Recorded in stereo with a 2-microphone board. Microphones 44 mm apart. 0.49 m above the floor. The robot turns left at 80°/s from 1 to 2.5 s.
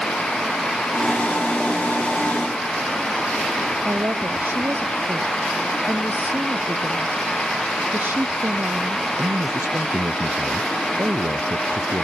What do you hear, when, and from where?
3.9 s a woman speaking: 55° right (ahead or behind)
9.2 s a man speaking: 70° right (ahead or behind)